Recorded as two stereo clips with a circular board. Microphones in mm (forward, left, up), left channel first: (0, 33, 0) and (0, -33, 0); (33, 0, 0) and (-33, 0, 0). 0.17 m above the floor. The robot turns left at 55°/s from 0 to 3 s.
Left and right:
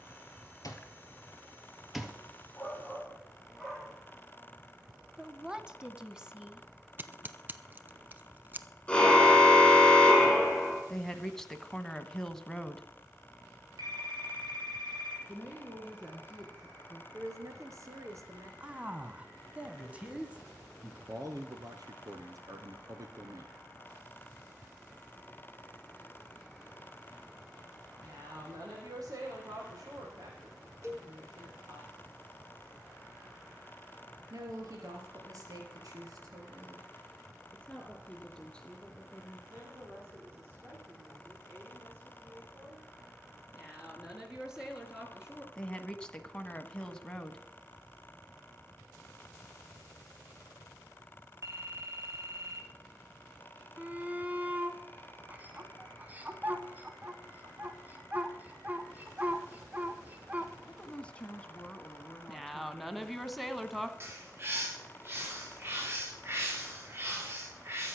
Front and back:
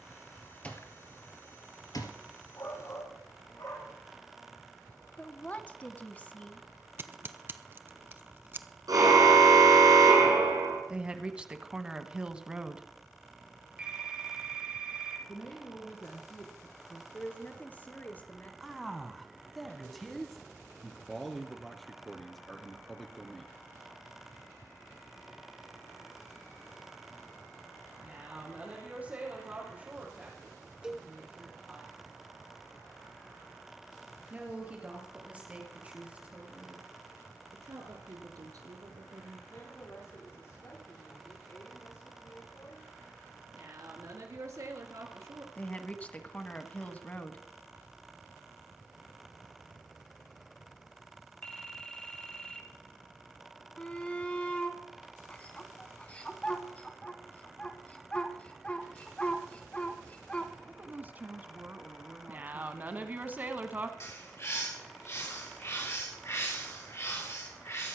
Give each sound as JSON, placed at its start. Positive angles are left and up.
{"t": 0.6, "sound": "an alarm clock", "azimuth_deg": 70, "distance_m": 2.0}
{"t": 2.6, "sound": "a shout", "azimuth_deg": 20, "distance_m": 8.5}
{"t": 5.2, "sound": "a woman speaking", "azimuth_deg": -25, "distance_m": 1.0}
{"t": 7.0, "sound": "scissors", "azimuth_deg": -140, "distance_m": 0.7}
{"t": 8.9, "sound": "a car horn", "azimuth_deg": 165, "distance_m": 4.5}
{"t": 10.9, "sound": "a woman speaking", "azimuth_deg": 150, "distance_m": 1.0}
{"t": 13.8, "sound": "a phone ringing", "azimuth_deg": -110, "distance_m": 4.0}
{"t": 15.3, "sound": "a woman speaking", "azimuth_deg": -35, "distance_m": 2.0}
{"t": 17.1, "sound": "a woman speaking", "azimuth_deg": -60, "distance_m": 2.5}
{"t": 18.6, "sound": "a man speaking", "azimuth_deg": -90, "distance_m": 1.2}
{"t": 21.1, "sound": "a man speaking", "azimuth_deg": -90, "distance_m": 2.0}
{"t": 28.0, "sound": "a woman speaking", "azimuth_deg": -115, "distance_m": 6.0}
{"t": 30.8, "sound": "a cowbell", "azimuth_deg": -110, "distance_m": 1.7}
{"t": 34.3, "sound": "a woman speaking", "azimuth_deg": -115, "distance_m": 3.5}
{"t": 37.5, "sound": "a woman speaking", "azimuth_deg": 165, "distance_m": 5.0}
{"t": 39.5, "sound": "a woman speaking", "azimuth_deg": -40, "distance_m": 9.5}
{"t": 43.5, "sound": "a woman speaking", "azimuth_deg": -170, "distance_m": 3.0}
{"t": 45.5, "sound": "a woman speaking", "azimuth_deg": 30, "distance_m": 1.1}
{"t": 51.4, "sound": "a phone ringing", "azimuth_deg": -70, "distance_m": 1.8}
{"t": 53.8, "sound": "a shout", "azimuth_deg": -55, "distance_m": 1.2}
{"t": 60.7, "sound": "a woman speaking", "azimuth_deg": 145, "distance_m": 1.2}
{"t": 62.3, "sound": "a woman speaking", "azimuth_deg": 180, "distance_m": 1.2}
{"t": 64.0, "sound": "a bird", "azimuth_deg": -40, "distance_m": 4.0}